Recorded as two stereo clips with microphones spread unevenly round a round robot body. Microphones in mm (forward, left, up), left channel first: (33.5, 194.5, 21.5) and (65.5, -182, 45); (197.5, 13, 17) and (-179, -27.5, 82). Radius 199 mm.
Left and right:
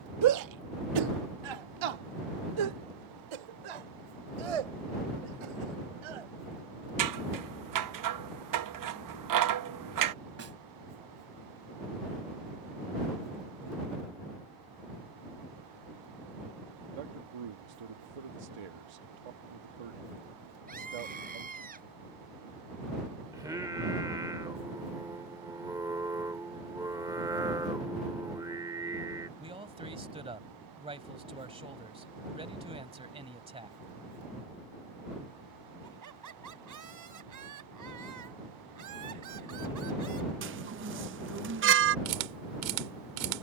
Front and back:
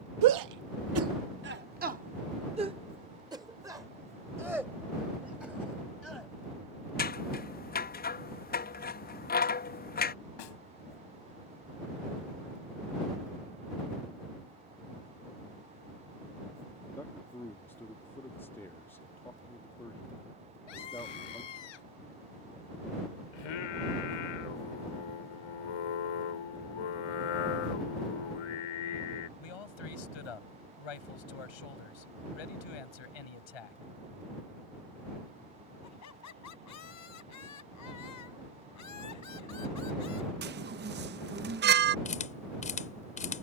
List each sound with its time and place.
0.2 s a shout: 135° right; by 6.3 s 85° right
7.0 s scissors: 50° right
10.4 s a snare drum: 30° right
17.0 s a man speaking: 75° right
20.7 s a scream: 15° right
23.3 s singing: 5° right
29.4 s a man speaking: 10° right
35.8 s laughter: 40° right
40.4 s a chime: 115° right
42.0 s a camera shutter: 70° right